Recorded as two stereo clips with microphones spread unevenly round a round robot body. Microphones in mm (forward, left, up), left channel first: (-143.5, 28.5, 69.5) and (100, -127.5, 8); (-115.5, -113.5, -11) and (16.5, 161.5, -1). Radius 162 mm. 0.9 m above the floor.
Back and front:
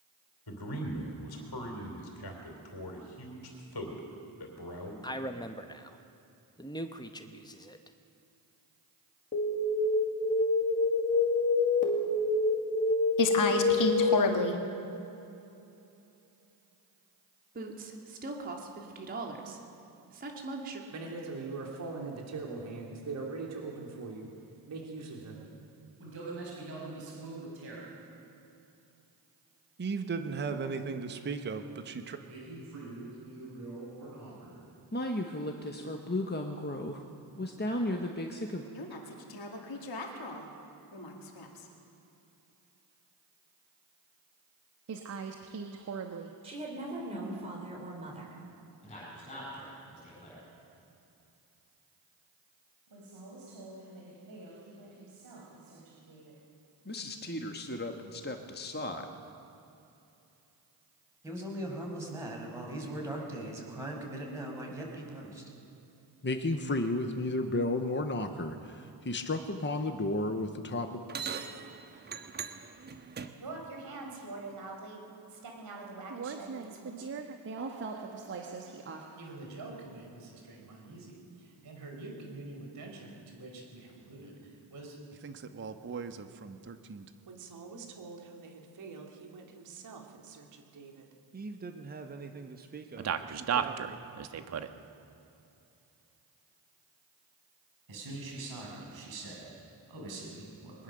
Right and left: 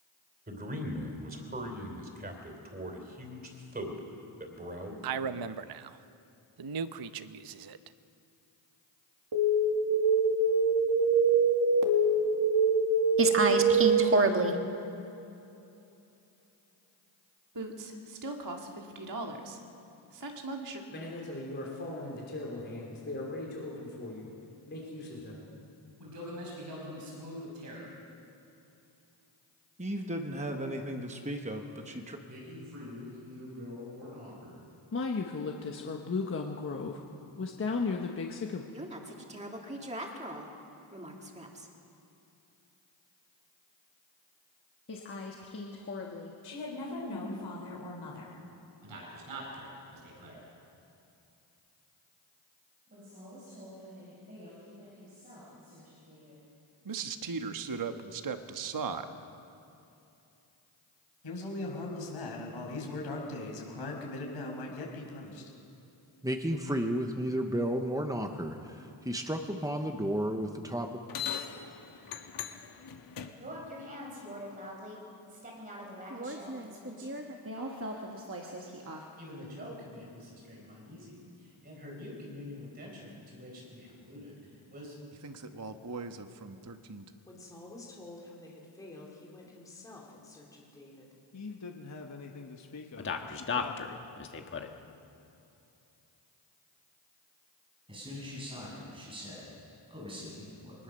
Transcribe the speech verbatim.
The Green Man was hurrying his captive toward a huge thoat that growled. I remember now. The new creature uses it. His eyes peeped horribly. Boots still cost fifty dollars. Such luxury. Inevitably, you are falling into terrible hands. They are ready to open for you. Make use of them. Would Gilgamesh be helping to swoon with terror? Eve didn't have anything to speak of, but she tried. My eucalyptus or blue gum grove was down near the big sycamore. You're not such a terrible creature after all, remarked Scraps. His eyes peeped horribly. She had never known father or mother. That was not true, Miss Taylor. When Saul was told that it had failed, he went himself in search of David. Missus Teeter stood up and stepped aside. He was only a harmless lad, and while these were dark days, a crime committed now might yet be punished. Making free with neither bell nor knocker, he struck upon the door with the top of... Throw up your hands, he ordered loudly, stepping out of the wagon. Wordsmiths, the deer, they all fell for the slices he offered. Even the joke made Missus Trim uneasy, and her new communion with Detriment, to which they alluded, was... He thinks that while boys of from thirteen to... When Saul was told how they had failed, he went himself in search of David. Eve didn't have anything to speak of. A doctor's doctor, as they put it. As soon as she saw him, she said, "Oh, see, what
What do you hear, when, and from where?
0.5 s a man speaking: 125° left, 3.5 m
5.0 s a man speaking: 65° left, 0.8 m
9.3 s an alarm: 80° left, 2 m
13.2 s a woman speaking: 110° left, 1.7 m
17.6 s a woman speaking: 25° left, 2 m
20.9 s a man speaking: 55° right, 3 m
26.0 s a man speaking: 20° left, 5 m
29.8 s a man speaking: straight ahead, 1.3 m
32.3 s a man speaking: 15° left, 9.5 m
34.9 s a woman speaking: 155° right, 1.2 m
38.7 s a woman speaking: 135° left, 2.5 m
44.9 s a woman speaking: 60° right, 1.2 m
46.4 s a woman speaking: 100° right, 3.5 m
48.8 s a man speaking: 75° left, 9 m
52.9 s a woman speaking: straight ahead, 4 m
56.9 s a man speaking: 85° left, 1.3 m
61.2 s a man speaking: 115° right, 4.5 m
66.2 s a man speaking: 130° left, 0.9 m
71.1 s a bell: 85° right, 1.2 m
73.4 s a woman speaking: 5° right, 4.5 m
76.1 s a woman speaking: 5° left, 0.8 m
77.5 s a woman speaking: 10° left, 1.3 m
79.2 s a man speaking: straight ahead, 4.5 m
85.1 s a man speaking: 15° left, 0.9 m
87.2 s a woman speaking: 35° right, 2.5 m
91.3 s a man speaking: 80° right, 1.1 m
93.0 s a man speaking: 60° right, 1.4 m
97.9 s a man speaking: 10° right, 5.5 m